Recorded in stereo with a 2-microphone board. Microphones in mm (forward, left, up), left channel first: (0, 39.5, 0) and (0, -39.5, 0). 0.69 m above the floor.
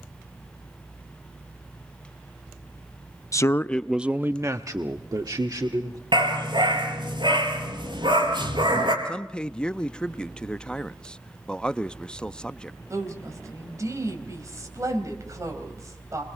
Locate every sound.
3.3 s a man speaking: 40° left (ahead or behind), 0.6 m; by 6.0 s 60° right (ahead or behind), 1.8 m
6.1 s a dog barking: 80° right, 3.5 m
9.1 s a man speaking: 10° left (ahead or behind), 0.5 m
12.9 s a woman speaking: 40° right (ahead or behind), 3.5 m